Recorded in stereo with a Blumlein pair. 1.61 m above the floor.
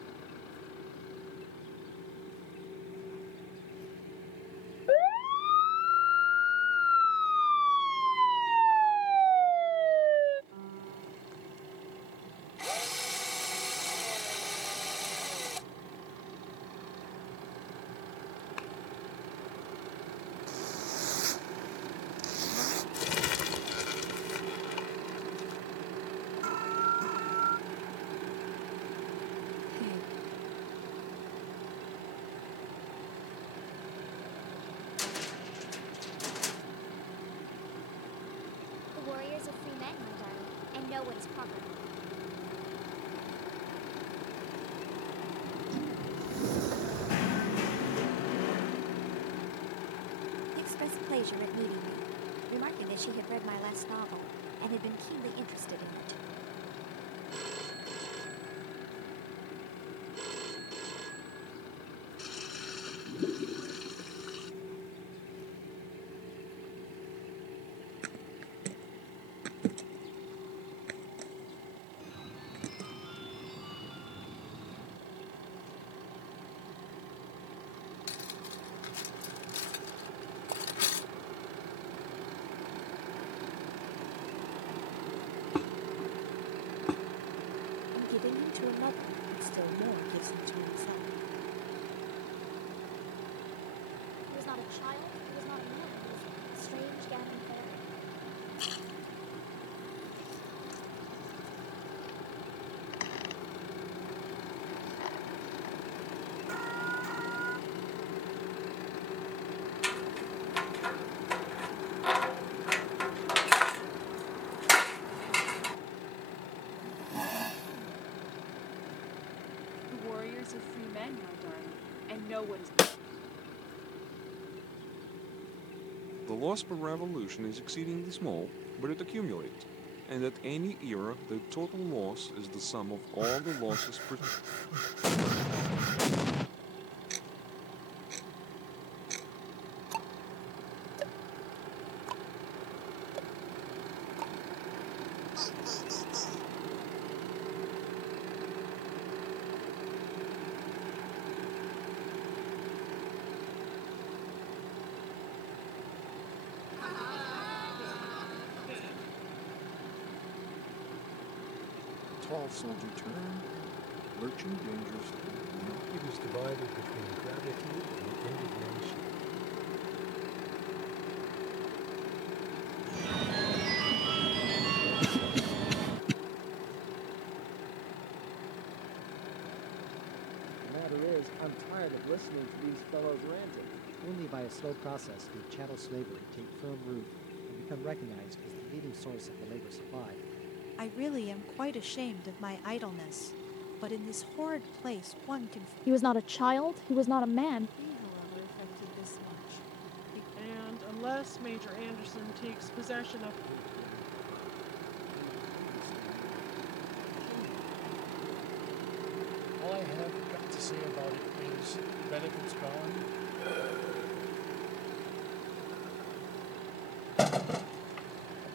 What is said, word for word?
Know what is proper. He expressed pleasure at meeting me, remarking that she had read my last novel and had been keenly interested in it. To another, and still more gives him to himself. He was not a child, he was not a man, he was a strange gathering fairy. Warriors are free men now, darling, and know what is... The loss per revolution is exceedingly small, but it accumulates, and at any era, the total loss is the sum of all the losses per... Tall soldier turned, lurching dangerously. He was divided between gratitude and indignation. The matter is, I'm tired of listening to these fellows ranting. Only by a slow process did chattel slavery take firm root and become recognized as the leading source of the labor supply. I really am quite ashamed of my idleness, but in this horrid place one can... He was not a child, he was not a man. He, however, affected this much. And unless Major Anderson takes possession of... All I have got to say about it is that if it's gone...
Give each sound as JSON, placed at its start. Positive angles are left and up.
{"t": 4.9, "sound": "a siren", "azimuth_deg": 50}
{"t": 10.5, "sound": "a piano", "azimuth_deg": -60}
{"t": 12.6, "sound": "a drill", "azimuth_deg": 0}
{"t": 18.6, "sound": "a clap", "azimuth_deg": 25}
{"t": 20.5, "sound": "a zipper", "azimuth_deg": -50}
{"t": 22.9, "sound": "crumpling", "azimuth_deg": 35}
{"t": 26.4, "sound": "an alarm", "azimuth_deg": -60}
{"t": 29.7, "sound": "a woman speaking", "azimuth_deg": -60}
{"t": 35.0, "sound": "a cupboard door", "azimuth_deg": 15}
{"t": 39.0, "sound": "a woman speaking", "azimuth_deg": -35}
{"t": 45.4, "sound": "a sliding door", "azimuth_deg": -45}
{"t": 47.1, "sound": "knocking", "azimuth_deg": 50}
{"t": 50.6, "sound": "a woman speaking", "azimuth_deg": -65}
{"t": 57.3, "sound": "a phone ringing", "azimuth_deg": -20}
{"t": 62.2, "sound": "a toilet flushing", "azimuth_deg": 20}
{"t": 68.0, "sound": "a thud", "azimuth_deg": -40}
{"t": 71.9, "sound": "a phone ringing", "azimuth_deg": 0}
{"t": 78.1, "sound": "cutlery clinking", "azimuth_deg": 60}
{"t": 80.5, "sound": "footsteps", "azimuth_deg": -70}
{"t": 85.5, "sound": "dishes clattering", "azimuth_deg": 10}
{"t": 88.0, "sound": "a woman speaking", "azimuth_deg": -70}
{"t": 94.3, "sound": "a woman speaking", "azimuth_deg": -60}
{"t": 98.6, "sound": "a splash", "azimuth_deg": 40}
{"t": 102.9, "sound": "a squeak", "azimuth_deg": 60}
{"t": 106.5, "sound": "an alarm", "azimuth_deg": -30}
{"t": 109.8, "sound": "scissors", "azimuth_deg": 5}
{"t": 116.7, "sound": "a zipper", "azimuth_deg": -10}
{"t": 119.9, "sound": "a woman speaking", "azimuth_deg": 5}
{"t": 122.8, "sound": "a snare drum", "azimuth_deg": 25}
{"t": 126.3, "sound": "a man speaking", "azimuth_deg": -20}
{"t": 133.2, "sound": "breathing", "azimuth_deg": -55}
{"t": 135.0, "sound": "an explosion", "azimuth_deg": 5}
{"t": 137.1, "sound": "ticking", "azimuth_deg": -25}
{"t": 139.9, "sound": "ticking", "azimuth_deg": -35}
{"t": 145.4, "sound": "laughter", "azimuth_deg": -40}
{"t": 156.7, "sound": "laughter", "azimuth_deg": -20}
{"t": 162.1, "sound": "a man speaking", "azimuth_deg": -5}
{"t": 165.9, "sound": "a man speaking", "azimuth_deg": -10}
{"t": 172.8, "sound": "a phone ringing", "azimuth_deg": -30}
{"t": 175.0, "sound": "a cough", "azimuth_deg": -5}
{"t": 180.6, "sound": "a man speaking", "azimuth_deg": -60}
{"t": 184.0, "sound": "a man speaking", "azimuth_deg": -25}
{"t": 190.8, "sound": "a woman speaking", "azimuth_deg": 20}
{"t": 195.9, "sound": "a woman speaking", "azimuth_deg": 20}
{"t": 197.8, "sound": "a woman speaking", "azimuth_deg": 60}
{"t": 200.4, "sound": "a woman speaking", "azimuth_deg": -10}
{"t": 203.4, "sound": "a man speaking", "azimuth_deg": -70}
{"t": 209.6, "sound": "a man speaking", "azimuth_deg": -30}
{"t": 213.4, "sound": "breathing", "azimuth_deg": -45}
{"t": 217.2, "sound": "a thud", "azimuth_deg": 0}